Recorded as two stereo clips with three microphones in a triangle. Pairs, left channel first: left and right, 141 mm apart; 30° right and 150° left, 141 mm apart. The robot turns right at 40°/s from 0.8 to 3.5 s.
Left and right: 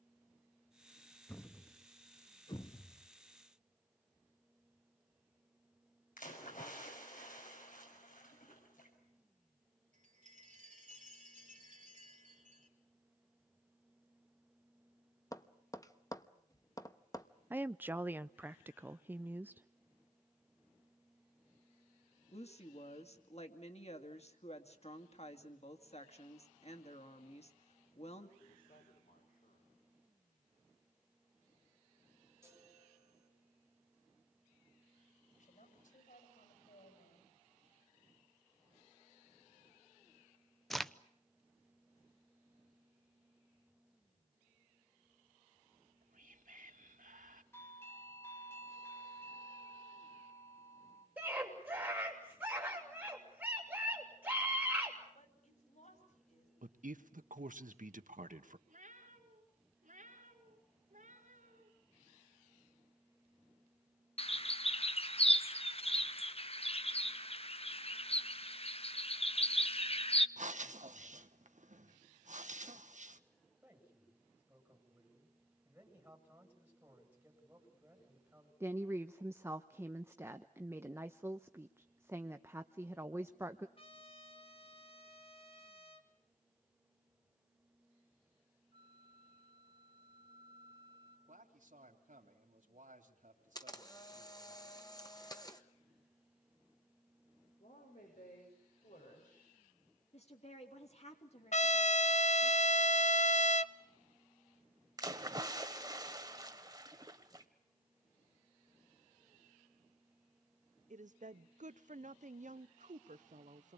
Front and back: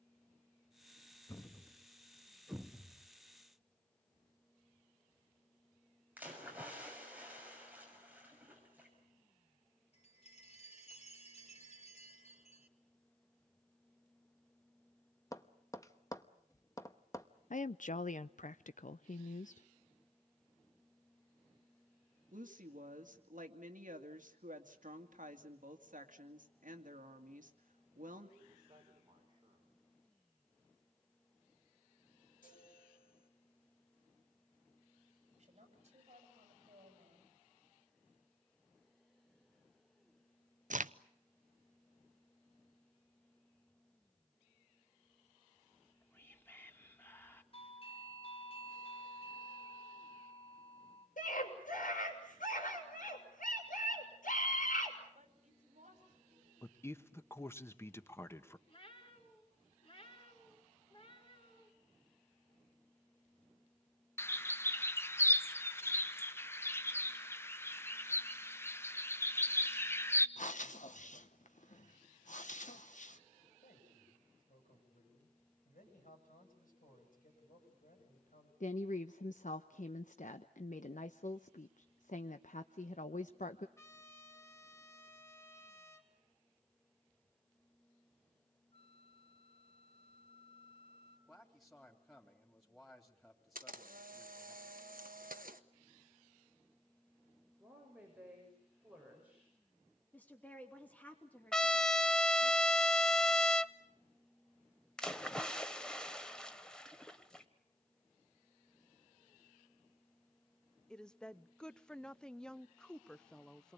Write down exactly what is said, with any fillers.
I am jolly unpractical, he mused. Lucy was, like many others who had strong ties in both sections and their armies, well But if the courses be departed from Danny Reeves himself came instead and made a nice little speech, saying that Patsy had always brought good Blackie saw him coming and was wise enough to suddenly... Long may they flourish. Mister Barry, what has happened to her? It is that good-for-nothing young Cooper fellow from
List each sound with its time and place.
1.3 s a thud: 15° left, 0.9 m; by 3.1 s 90° left, 0.9 m
6.2 s a splash: 70° left, 7 m
9.9 s a chime: 65° right, 3 m
15.3 s tapping: 30° left, 1.0 m
17.5 s a woman speaking: 15° right, 0.5 m
22.3 s a woman speaking: 130° left, 2 m
28.4 s a man speaking: 90° left, 5.5 m
32.4 s a chime: 20° right, 4 m
35.4 s a woman speaking: 110° left, 8 m
40.7 s a crack: straight behind, 0.7 m
45.7 s whispering: 105° right, 2.5 m
47.5 s a doorbell: 15° left, 2 m
51.2 s a scream: 10° right, 7.5 m
55.1 s a woman speaking: 115° left, 6 m
56.6 s a man speaking: 100° right, 1.2 m
58.7 s a cat meowing: 80° right, 3.5 m
64.2 s a bird: 40° left, 0.8 m
70.4 s breathing: 60° right, 1.1 m
73.6 s a man speaking: 10° right, 7.5 m
78.6 s a woman speaking: 20° right, 0.9 m
83.8 s a trumpet: 40° left, 2.5 m
88.7 s a flute: 50° right, 1.4 m
91.3 s a man speaking: 110° right, 3 m
93.5 s a camera shutter: 150° left, 1.3 m
97.6 s a woman speaking: 70° left, 6.5 m
100.1 s a woman speaking: 50° left, 3 m
101.5 s a trumpet: 55° left, 0.7 m
105.0 s a splash: 110° right, 1.4 m
110.9 s a woman speaking: 115° right, 0.7 m